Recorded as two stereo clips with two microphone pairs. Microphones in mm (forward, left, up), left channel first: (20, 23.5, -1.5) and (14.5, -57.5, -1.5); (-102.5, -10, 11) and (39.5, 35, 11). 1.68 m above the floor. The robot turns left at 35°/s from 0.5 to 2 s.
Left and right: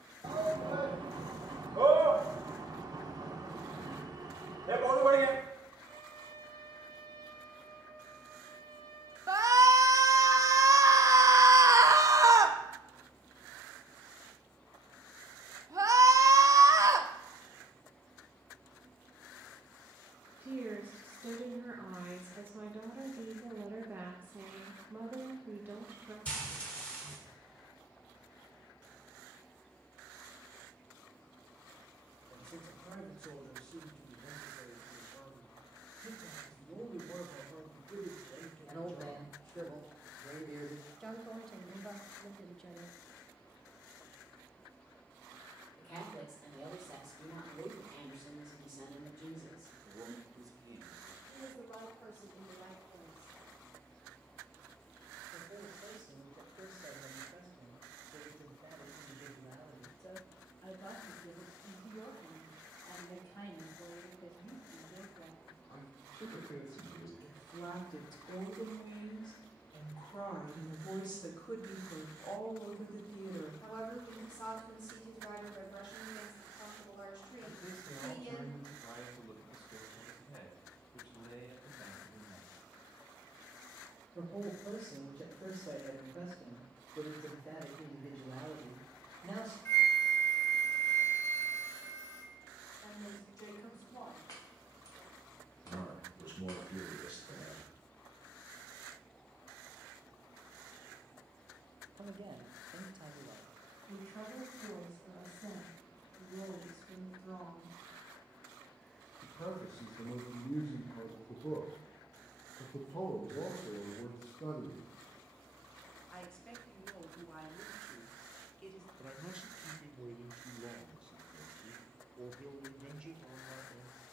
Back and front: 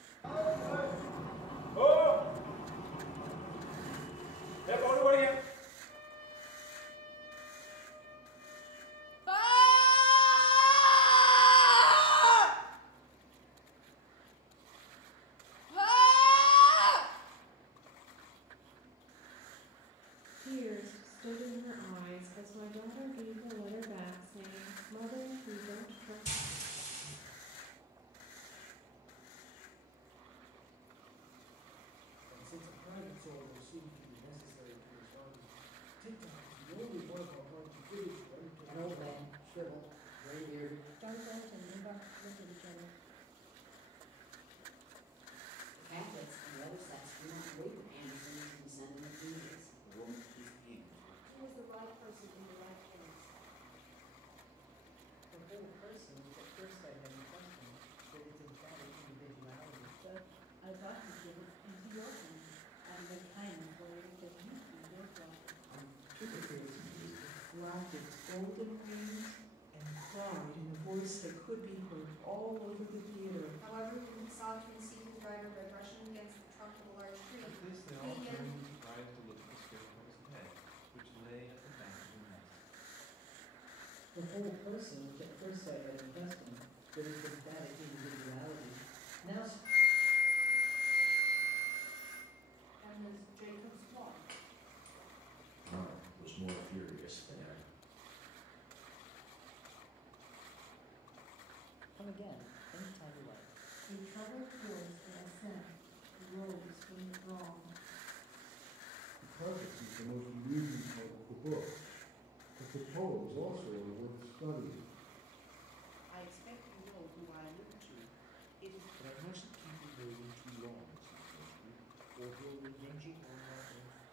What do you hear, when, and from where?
0.2 s a shout: 75° right, 0.7 m; by 5.4 s 130° right, 0.7 m
5.9 s a trumpet: 10° left, 3 m
9.3 s a shout: 125° right, 0.5 m
20.4 s a woman speaking: 30° right, 0.9 m
26.2 s frying: 160° left, 1.3 m
32.3 s a man speaking: 5° left, 1.7 m
38.6 s a man speaking: 15° left, 3.5 m
41.0 s a woman speaking: 5° left, 0.7 m
45.8 s a woman speaking: 30° left, 3.5 m
49.9 s a man speaking: 135° right, 0.7 m
51.2 s a woman speaking: 30° left, 1.1 m
55.3 s a man speaking: 55° right, 1.8 m
60.0 s a woman speaking: 55° left, 2.5 m
65.7 s a man speaking: 45° left, 3 m
67.2 s a woman speaking: 55° left, 1.5 m
73.6 s a woman speaking: 105° left, 3 m
77.4 s a man speaking: 115° left, 1.2 m
84.2 s a man speaking: 10° left, 1.6 m
89.7 s a flute: 135° left, 1.2 m
92.8 s a woman speaking: 50° left, 2.0 m
94.3 s chopping: 40° left, 1.3 m
95.6 s a man speaking: 70° left, 3.5 m
102.0 s a man speaking: 110° right, 0.6 m
103.9 s a woman speaking: 145° left, 3 m
109.2 s a man speaking: 40° left, 0.9 m
116.1 s a woman speaking: 165° left, 1.0 m
119.0 s a man speaking: 15° right, 0.7 m